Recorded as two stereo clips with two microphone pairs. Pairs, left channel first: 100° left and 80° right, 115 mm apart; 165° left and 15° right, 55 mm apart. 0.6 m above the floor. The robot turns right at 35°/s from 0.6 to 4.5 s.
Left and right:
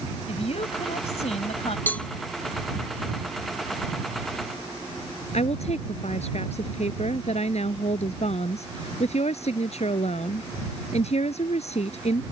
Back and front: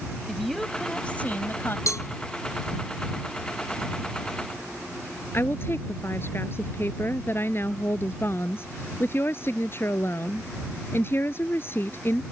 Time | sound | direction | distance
0.3 | a woman speaking | 80° left | ?
1.9 | a cowbell | 170° left | ?
5.3 | a woman speaking | 115° left | ?